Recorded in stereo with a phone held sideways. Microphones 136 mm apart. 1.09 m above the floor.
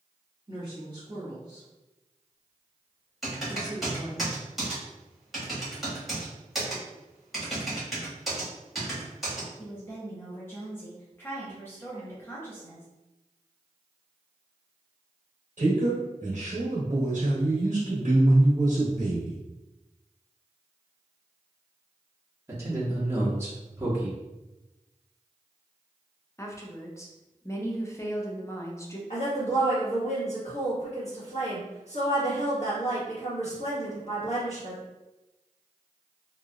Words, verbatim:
nursing squirrels. This is one. He was bending over Jonesy, trying to restore him to consciousness. Tinker, and show the boys how you used to do when you was a baby. Attendant unknowns, Pokey. Afterwards, many who failed in the mines dripped. As at the blowing of the winds a coal quickens to flame, so I beheld that light become resplendent in my blandishment.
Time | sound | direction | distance
0.5 | a woman speaking | 30° right (ahead or behind) | 0.9 m
3.2 | typing on a keyboard | centre (ahead or behind) | 1.6 m
9.6 | a woman speaking | 15° left (ahead or behind) | 0.8 m
15.6 | a man speaking | 60° right (ahead or behind) | 1.1 m
22.5 | a man speaking | 20° right (ahead or behind) | 1.1 m
26.4 | a woman speaking | 20° left (ahead or behind) | 0.6 m
29.1 | a woman speaking | 55° left (ahead or behind) | 1.5 m